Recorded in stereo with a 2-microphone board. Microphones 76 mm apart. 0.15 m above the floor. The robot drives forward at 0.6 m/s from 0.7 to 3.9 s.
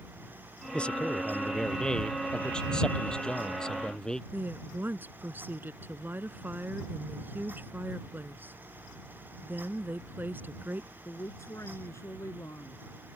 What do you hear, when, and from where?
0.7 s a man speaking: 15° left (ahead or behind); by 4.2 s 10° left (ahead or behind)
4.3 s a woman speaking: 30° right (ahead or behind)
11.1 s a woman speaking: 40° left (ahead or behind)